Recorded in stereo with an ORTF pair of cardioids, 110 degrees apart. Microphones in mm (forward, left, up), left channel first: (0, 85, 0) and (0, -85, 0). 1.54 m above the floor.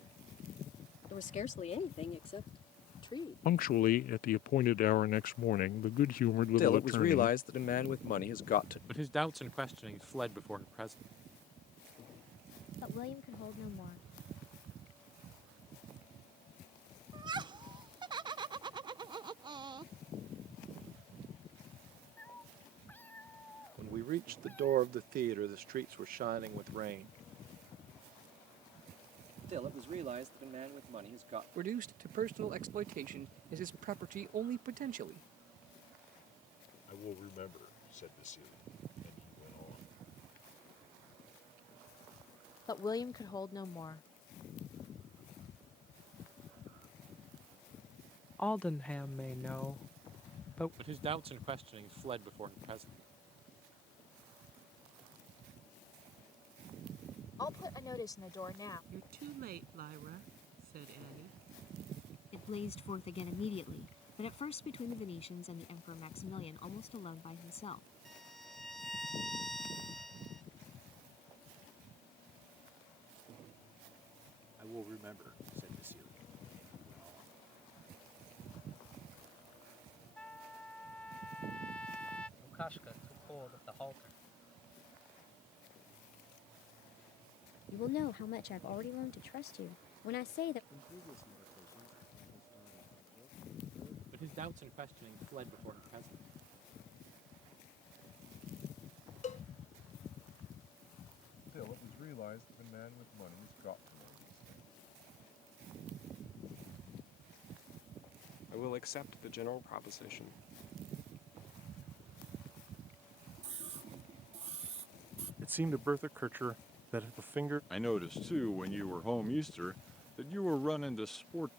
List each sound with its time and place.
1.1 s a woman speaking: 50° left; by 3.4 s 25° left
3.5 s a man speaking: 60° left
6.6 s a man speaking: 55° left
8.9 s a man speaking: straight ahead
12.8 s a woman speaking: 70° left
17.1 s laughter: 25° right
22.2 s a cat meowing: 10° left
23.8 s a man speaking: 65° right
29.5 s a man speaking: 45° right
31.6 s a man speaking: 55° right
36.9 s a man speaking: 50° left
42.7 s a woman speaking: 20° left
48.4 s a woman speaking: 5° left
50.8 s a man speaking: 35° right
57.4 s a woman speaking: 20° left
58.9 s a woman speaking: 60° right
62.3 s a woman speaking: 35° left
68.0 s a violin: straight ahead
74.6 s a man speaking: 15° right
80.2 s a trumpet: 5° left
82.4 s a man speaking: 5° left
87.7 s a woman speaking: 70° left
90.7 s a man speaking: 15° left
94.1 s a man speaking: 45° right
99.2 s a cowbell: 45° left
101.5 s a man speaking: 60° left
108.5 s a man speaking: 65° left
113.4 s a scream: 45° right
115.4 s a man speaking: 10° right
117.7 s a man speaking: straight ahead